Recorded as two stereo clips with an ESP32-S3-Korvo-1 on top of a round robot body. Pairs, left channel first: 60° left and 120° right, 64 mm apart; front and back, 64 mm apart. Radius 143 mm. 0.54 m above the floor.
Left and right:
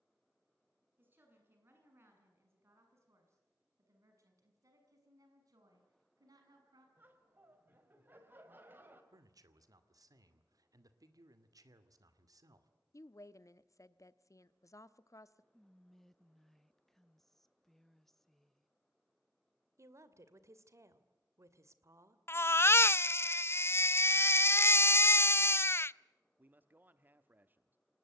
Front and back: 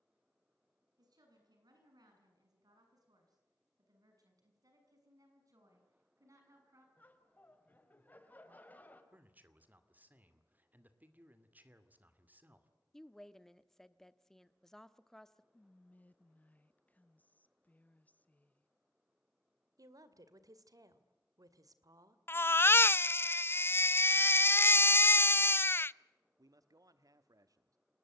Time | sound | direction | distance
1.0 | a woman speaking | straight behind | 8 m
7.0 | laughter | 60° right | 4.5 m
9.1 | a man speaking | 120° right | 2.5 m
12.9 | a woman speaking | 85° left | 1.2 m
15.5 | whispering | 20° right | 0.8 m
19.8 | a woman speaking | 160° right | 2.5 m
22.3 | a baby crying | 35° left | 0.5 m
26.4 | a man speaking | straight behind | 1.1 m